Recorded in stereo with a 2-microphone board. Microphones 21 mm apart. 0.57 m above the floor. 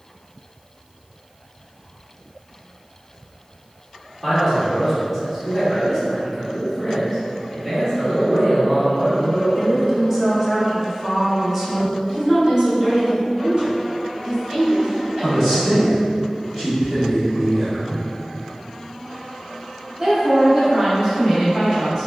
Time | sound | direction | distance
4.2 | a man speaking | 10° left (ahead or behind) | 0.9 m
9.6 | a woman speaking | 10° right (ahead or behind) | 0.6 m
12.1 | a woman speaking | 45° right (ahead or behind) | 1.2 m
15.2 | a man speaking | 20° right (ahead or behind) | 1.2 m
20.0 | a woman speaking | 25° right (ahead or behind) | 0.9 m